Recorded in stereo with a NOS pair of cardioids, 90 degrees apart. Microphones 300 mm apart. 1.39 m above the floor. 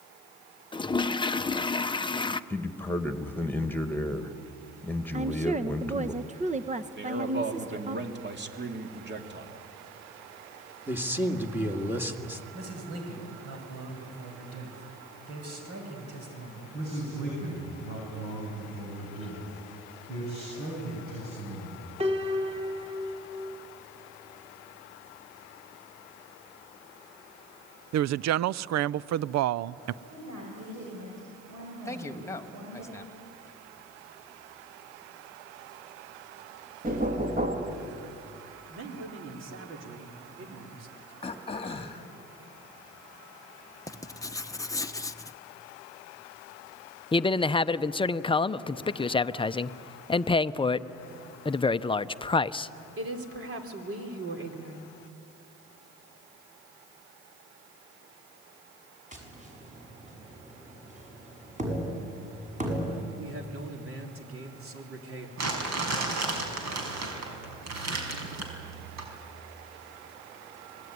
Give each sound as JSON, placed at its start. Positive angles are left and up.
{"t": 0.7, "sound": "a toilet flushing", "azimuth_deg": 15, "distance_m": 0.7}
{"t": 2.5, "sound": "a man speaking", "azimuth_deg": 5, "distance_m": 2.0}
{"t": 5.1, "sound": "a woman speaking", "azimuth_deg": -25, "distance_m": 0.9}
{"t": 7.0, "sound": "a man speaking", "azimuth_deg": -35, "distance_m": 2.5}
{"t": 10.9, "sound": "a man speaking", "azimuth_deg": -5, "distance_m": 2.5}
{"t": 12.5, "sound": "a man speaking", "azimuth_deg": -60, "distance_m": 6.5}
{"t": 16.7, "sound": "a man speaking", "azimuth_deg": -65, "distance_m": 7.0}
{"t": 22.0, "sound": "a piano", "azimuth_deg": -20, "distance_m": 3.5}
{"t": 27.9, "sound": "a woman speaking", "azimuth_deg": -65, "distance_m": 0.5}
{"t": 30.0, "sound": "a woman speaking", "azimuth_deg": -65, "distance_m": 7.0}
{"t": 31.9, "sound": "a man speaking", "azimuth_deg": 10, "distance_m": 2.0}
{"t": 36.8, "sound": "knocking", "azimuth_deg": -30, "distance_m": 2.5}
{"t": 38.7, "sound": "a man speaking", "azimuth_deg": -60, "distance_m": 4.0}
{"t": 41.2, "sound": "throat clearing", "azimuth_deg": 20, "distance_m": 1.8}
{"t": 43.9, "sound": "writing", "azimuth_deg": 10, "distance_m": 1.0}
{"t": 47.1, "sound": "a man speaking", "azimuth_deg": 15, "distance_m": 0.7}
{"t": 53.0, "sound": "a woman speaking", "azimuth_deg": -50, "distance_m": 3.5}
{"t": 59.1, "sound": "tapping", "azimuth_deg": -25, "distance_m": 7.0}
{"t": 63.2, "sound": "a man speaking", "azimuth_deg": -45, "distance_m": 4.0}
{"t": 65.4, "sound": "crumpling", "azimuth_deg": -60, "distance_m": 5.5}